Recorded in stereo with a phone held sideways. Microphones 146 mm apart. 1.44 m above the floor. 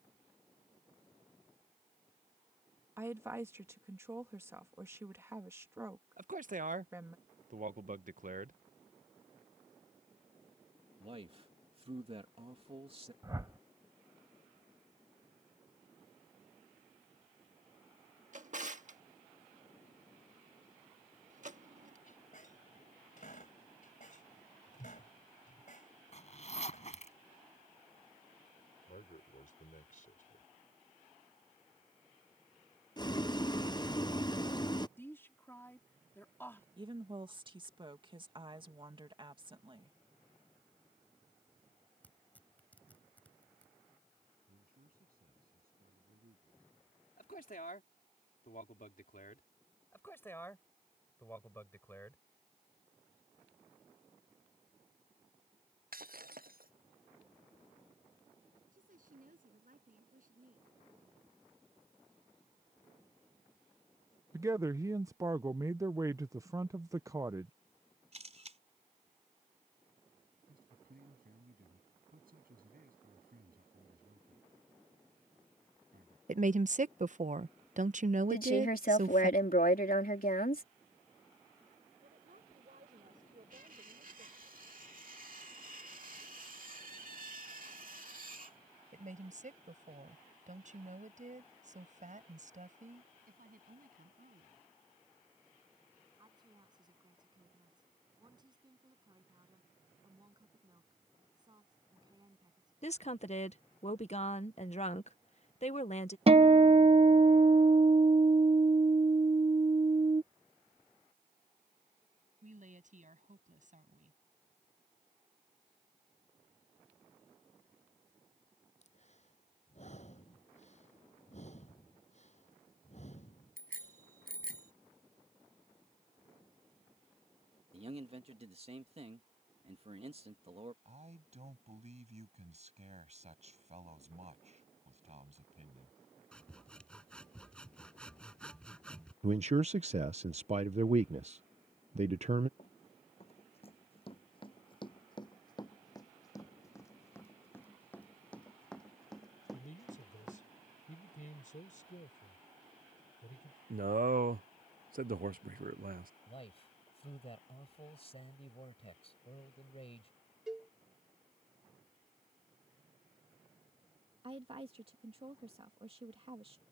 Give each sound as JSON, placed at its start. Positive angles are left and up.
{"t": 3.0, "sound": "a woman speaking", "side_deg": -15}
{"t": 6.2, "sound": "a man speaking", "side_deg": -65}
{"t": 11.0, "sound": "a man speaking", "side_deg": -40}
{"t": 13.2, "sound": "a whoosh", "side_deg": -25}
{"t": 18.3, "sound": "a drawer", "side_deg": -60}
{"t": 22.1, "sound": "a squeak", "side_deg": 65}
{"t": 26.1, "sound": "a zipper", "side_deg": 50}
{"t": 28.9, "sound": "a man speaking", "side_deg": 65}
{"t": 33.0, "sound": "boiling", "side_deg": 30}
{"t": 35.0, "sound": "a woman speaking", "side_deg": 15}
{"t": 36.8, "sound": "a woman speaking", "side_deg": -35}
{"t": 42.0, "sound": "tearing paper", "side_deg": 10}
{"t": 44.5, "sound": "a man speaking", "side_deg": -90}
{"t": 47.2, "sound": "a man speaking", "side_deg": 75}
{"t": 49.9, "sound": "a man speaking", "side_deg": 15}
{"t": 55.9, "sound": "breaking glass", "side_deg": -85}
{"t": 58.7, "sound": "a woman speaking", "side_deg": -65}
{"t": 64.3, "sound": "a man speaking", "side_deg": -20}
{"t": 68.1, "sound": "a camera shutter", "side_deg": -50}
{"t": 70.5, "sound": "a man speaking", "side_deg": -85}
{"t": 76.3, "sound": "a woman speaking", "side_deg": -60}
{"t": 78.3, "sound": "a woman speaking", "side_deg": 80}
{"t": 82.0, "sound": "a woman speaking", "side_deg": -70}
{"t": 83.5, "sound": "cutlery clinking", "side_deg": -70}
{"t": 88.9, "sound": "a woman speaking", "side_deg": -60}
{"t": 93.3, "sound": "a woman speaking", "side_deg": -75}
{"t": 96.2, "sound": "a woman speaking", "side_deg": -30}
{"t": 102.8, "sound": "a woman speaking", "side_deg": 50}
{"t": 106.3, "sound": "a guitar", "side_deg": -40}
{"t": 112.4, "sound": "a woman speaking", "side_deg": -60}
{"t": 118.8, "sound": "breathing", "side_deg": 50}
{"t": 123.6, "sound": "a bicycle bell", "side_deg": -75}
{"t": 127.7, "sound": "a man speaking", "side_deg": -45}
{"t": 130.8, "sound": "a man speaking", "side_deg": -50}
{"t": 136.3, "sound": "sawing", "side_deg": 5}
{"t": 139.2, "sound": "a man speaking", "side_deg": -50}
{"t": 142.6, "sound": "running footsteps", "side_deg": 50}
{"t": 149.5, "sound": "a man speaking", "side_deg": 60}
{"t": 153.7, "sound": "a man speaking", "side_deg": -75}
{"t": 156.3, "sound": "a man speaking", "side_deg": 40}
{"t": 160.5, "sound": "a cowbell", "side_deg": -5}
{"t": 164.2, "sound": "a woman speaking", "side_deg": -40}